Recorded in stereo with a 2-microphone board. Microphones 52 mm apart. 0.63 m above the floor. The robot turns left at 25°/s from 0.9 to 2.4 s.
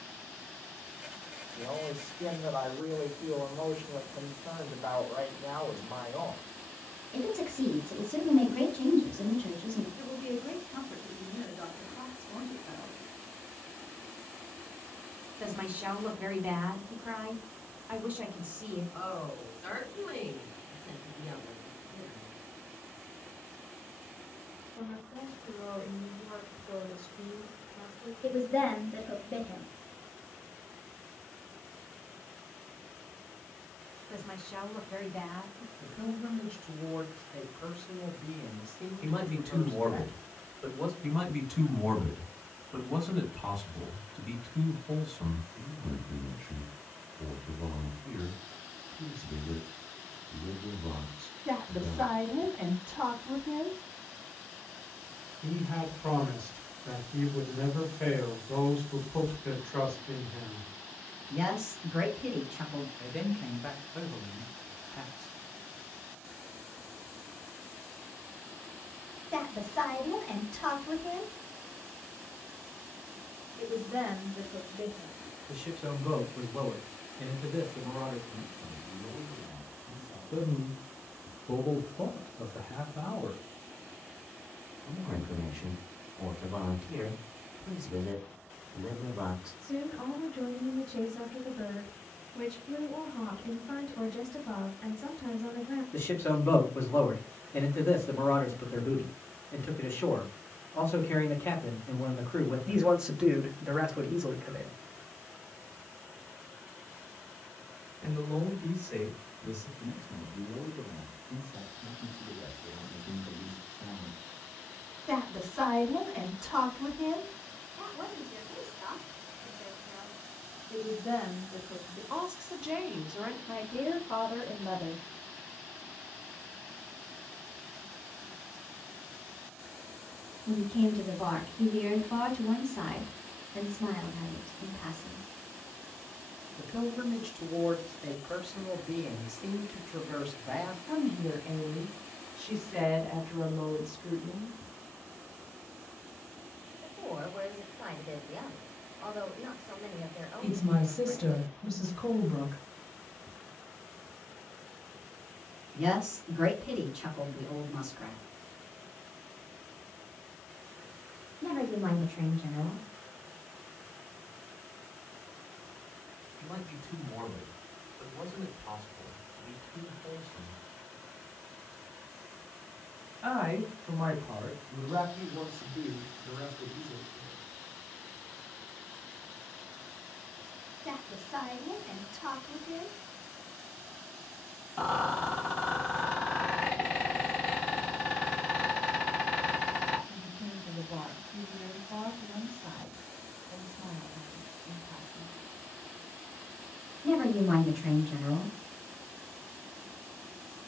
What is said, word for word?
The only skin that I really feel emotional concerned about right now is my own. If it succeeds, it will certainly make great changes in the churches and It will be a great comfort to be near Doctor Cox, won't it, though? Does my shell look very bad? He cried. I wish I could see it. Oh, certainly, assented the other. On her first parole in New York for the street Catholic, it was then that Hope bit him. Does my shell look very bad? The pilgrimage towards a personal being seems He might be too morbid, but what's he might be too morbid, but wasn't it possible to be too wholesome? Might be mentioned, or to volunteer. Please visit LibriVox. Sat beside him and talked with him. He had promised that he would never fail those who put their trust in him. Yes, great pity, chuckled. They then came back overland, perhaps. Sat beside him and talked with him. It was then that Hook bit him. The ship's own boat was lowered, and into this the marauder commenced. Suddenly, Bobo thought of the half hour. For more information, or to volunteer, please visit LibriVox. Soon all were joining in the chase after the bird, which flew or hopped in front or just above, and sometimes on the ground. The ship's own boat was lowered, and into this the marauders put their booty, and took it ashore, also carrying the captain and one of the crew with them. These once subdued, the rest would easily come in. And alone be safe. This next night we lowered the lamp, inside into the west without making the least sound. Sat beside him and talked with him. That wasn't your face stuff, observed Harold. It was then that Hook bit. Ask Sir James, right? My dear father and mother. When he came to the bark, he veered far to one side and smiled at it in passing. The pilgrimage towards a personal being seemed to traverse vast... Come here, Amy, she said after a moment's scrutiny. The four were as excited as the others, although not so many of their own... It's my sister, Missus Colebrook. Yes, great pity, chuckled the old muskrat. Never you mind the train, General. He might be too morbid, but wasn't it possible to be too wholesome? I, for my part, would wrap these once subdued, the rest would easily come in. Sat beside him and talked with him. When he came to the bark, he veered far to one side and smiled at it in passing. Never you mind the train, General.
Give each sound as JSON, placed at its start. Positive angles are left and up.
{"t": 1.6, "sound": "a man speaking", "side_deg": 5, "distance_m": 1.7}
{"t": 7.1, "sound": "a woman speaking", "side_deg": 25, "distance_m": 1.2}
{"t": 10.0, "sound": "a woman speaking", "side_deg": 35, "distance_m": 0.9}
{"t": 15.4, "sound": "a woman speaking", "side_deg": -30, "distance_m": 0.9}
{"t": 18.9, "sound": "a woman speaking", "side_deg": 25, "distance_m": 1.6}
{"t": 24.8, "sound": "a woman speaking", "side_deg": 30, "distance_m": 1.2}
{"t": 28.2, "sound": "a woman speaking", "side_deg": 40, "distance_m": 0.7}
{"t": 34.1, "sound": "a woman speaking", "side_deg": 20, "distance_m": 0.6}
{"t": 35.8, "sound": "a woman speaking", "side_deg": 20, "distance_m": 1.2}
{"t": 39.0, "sound": "a man speaking", "side_deg": 5, "distance_m": 1.7}
{"t": 41.0, "sound": "a man speaking", "side_deg": 5, "distance_m": 0.9}
{"t": 45.6, "sound": "a man speaking", "side_deg": 15, "distance_m": 1.2}
{"t": 51.5, "sound": "a woman speaking", "side_deg": -15, "distance_m": 1.8}
{"t": 55.4, "sound": "a man speaking", "side_deg": 25, "distance_m": 1.5}
{"t": 61.3, "sound": "a woman speaking", "side_deg": -10, "distance_m": 1.1}
{"t": 63.0, "sound": "a man speaking", "side_deg": 5, "distance_m": 0.6}
{"t": 69.3, "sound": "a woman speaking", "side_deg": 15, "distance_m": 1.8}
{"t": 73.6, "sound": "a woman speaking", "side_deg": -35, "distance_m": 0.8}
{"t": 75.5, "sound": "a man speaking", "side_deg": -10, "distance_m": 0.7}
{"t": 78.3, "sound": "a man speaking", "side_deg": -5, "distance_m": 1.8}
{"t": 80.3, "sound": "a man speaking", "side_deg": 30, "distance_m": 0.6}
{"t": 84.8, "sound": "a man speaking", "side_deg": -10, "distance_m": 1.5}
{"t": 89.6, "sound": "a woman speaking", "side_deg": 15, "distance_m": 1.1}
{"t": 95.9, "sound": "a man speaking", "side_deg": 50, "distance_m": 0.8}
{"t": 102.7, "sound": "a man speaking", "side_deg": -15, "distance_m": 0.7}
{"t": 108.0, "sound": "a man speaking", "side_deg": 35, "distance_m": 1.7}
{"t": 109.8, "sound": "a man speaking", "side_deg": 45, "distance_m": 1.7}
{"t": 115.1, "sound": "a woman speaking", "side_deg": -10, "distance_m": 1.9}
{"t": 117.8, "sound": "a woman speaking", "side_deg": -5, "distance_m": 1.1}
{"t": 120.7, "sound": "a woman speaking", "side_deg": 20, "distance_m": 1.2}
{"t": 122.1, "sound": "a woman speaking", "side_deg": -15, "distance_m": 0.5}
{"t": 123.5, "sound": "a woman speaking", "side_deg": 10, "distance_m": 1.4}
{"t": 130.5, "sound": "a woman speaking", "side_deg": 20, "distance_m": 1.2}
{"t": 136.6, "sound": "a woman speaking", "side_deg": -5, "distance_m": 0.9}
{"t": 140.9, "sound": "a woman speaking", "side_deg": -10, "distance_m": 1.9}
{"t": 146.8, "sound": "a woman speaking", "side_deg": 0, "distance_m": 1.9}
{"t": 150.4, "sound": "a woman speaking", "side_deg": 15, "distance_m": 0.9}
{"t": 155.7, "sound": "a woman speaking", "side_deg": -15, "distance_m": 1.8}
{"t": 161.4, "sound": "a woman speaking", "side_deg": 15, "distance_m": 1.8}
{"t": 166.4, "sound": "a man speaking", "side_deg": 35, "distance_m": 1.8}
{"t": 173.2, "sound": "a man speaking", "side_deg": -50, "distance_m": 1.0}
{"t": 175.1, "sound": "a man speaking", "side_deg": -35, "distance_m": 1.1}
{"t": 180.8, "sound": "a woman speaking", "side_deg": -5, "distance_m": 0.6}
{"t": 184.8, "sound": "a rattle", "side_deg": 15, "distance_m": 1.4}
{"t": 190.1, "sound": "a woman speaking", "side_deg": -40, "distance_m": 1.4}
{"t": 197.0, "sound": "a woman speaking", "side_deg": 5, "distance_m": 0.8}